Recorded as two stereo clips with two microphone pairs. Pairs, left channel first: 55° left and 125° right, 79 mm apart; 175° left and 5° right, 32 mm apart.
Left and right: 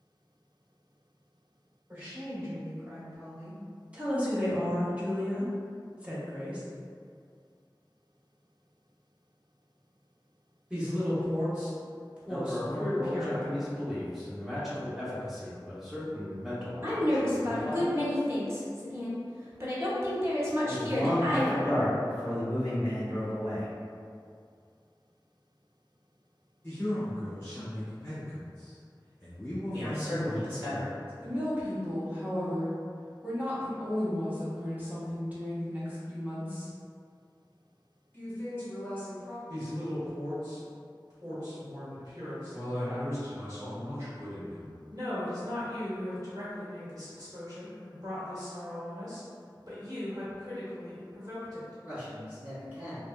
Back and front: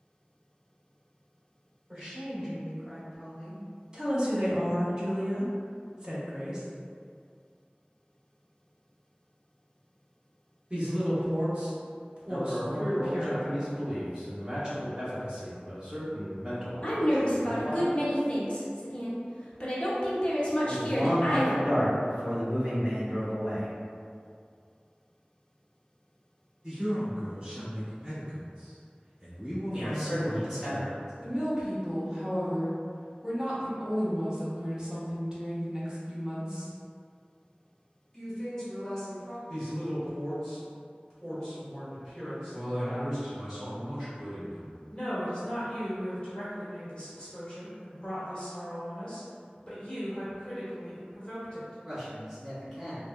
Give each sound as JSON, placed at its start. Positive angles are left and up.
{"t": 1.9, "sound": "a woman speaking", "azimuth_deg": -55, "distance_m": 1.9}
{"t": 3.9, "sound": "a woman speaking", "azimuth_deg": -55, "distance_m": 0.7}
{"t": 10.7, "sound": "a man speaking", "azimuth_deg": -50, "distance_m": 1.1}
{"t": 12.3, "sound": "a man speaking", "azimuth_deg": -35, "distance_m": 1.1}
{"t": 16.8, "sound": "a woman speaking", "azimuth_deg": -160, "distance_m": 0.8}
{"t": 20.6, "sound": "a man speaking", "azimuth_deg": -60, "distance_m": 1.8}
{"t": 26.6, "sound": "a man speaking", "azimuth_deg": 30, "distance_m": 1.3}
{"t": 29.7, "sound": "a man speaking", "azimuth_deg": -105, "distance_m": 1.3}
{"t": 31.2, "sound": "a woman speaking", "azimuth_deg": -65, "distance_m": 0.8}
{"t": 38.1, "sound": "a woman speaking", "azimuth_deg": 90, "distance_m": 1.4}
{"t": 39.5, "sound": "a man speaking", "azimuth_deg": -95, "distance_m": 1.5}
{"t": 42.5, "sound": "a man speaking", "azimuth_deg": -85, "distance_m": 1.9}
{"t": 44.9, "sound": "a woman speaking", "azimuth_deg": -140, "distance_m": 1.1}
{"t": 51.8, "sound": "a man speaking", "azimuth_deg": -80, "distance_m": 1.2}